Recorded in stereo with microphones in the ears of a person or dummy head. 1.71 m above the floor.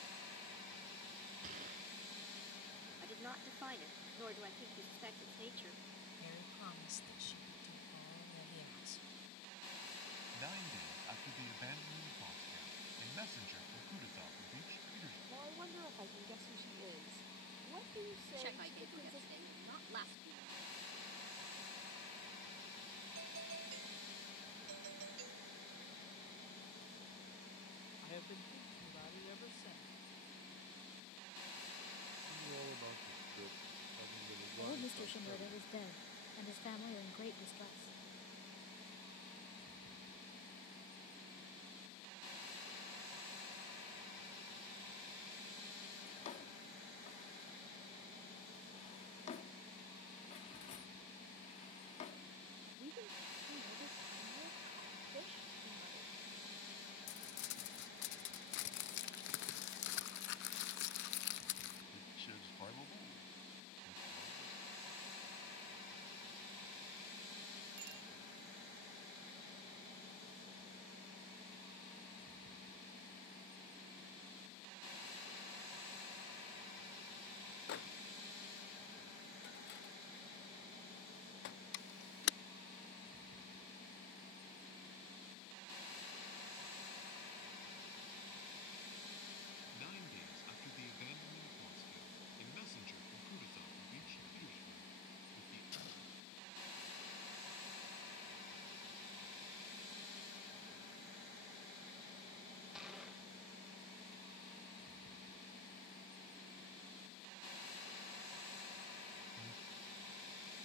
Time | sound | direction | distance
1.4 | a gunshot | 45° right (ahead or behind) | ?
3.0 | a woman speaking | 10° right (ahead or behind) | ?
6.2 | a woman speaking | 80° left | ?
10.3 | a man speaking | 15° right (ahead or behind) | ?
15.3 | a woman speaking | 20° right (ahead or behind) | ?
18.3 | a woman speaking | 65° right (ahead or behind) | ?
23.1 | a doorbell | 75° right (ahead or behind) | ?
28.0 | a woman speaking | 35° left (ahead or behind) | ?
32.3 | a man speaking | 50° right (ahead or behind) | ?
34.6 | a woman speaking | 35° left (ahead or behind) | ?
46.0 | a drawer | 35° left (ahead or behind) | ?
52.7 | a woman speaking | 35° right (ahead or behind) | ?
57.1 | crumpling | 60° left (ahead or behind) | ?
61.9 | a man speaking | 25° left (ahead or behind) | ?
67.8 | a bicycle bell | 65° right (ahead or behind) | ?
77.7 | a microwave | 55° left (ahead or behind) | ?
81.7 | a camera shutter | 65° left (ahead or behind) | ?
89.7 | a man speaking | 50° left (ahead or behind) | ?
95.7 | an explosion | 85° left | ?
102.7 | a gunshot | 5° right (ahead or behind) | ?
109.4 | breathing | 5° right (ahead or behind) | ?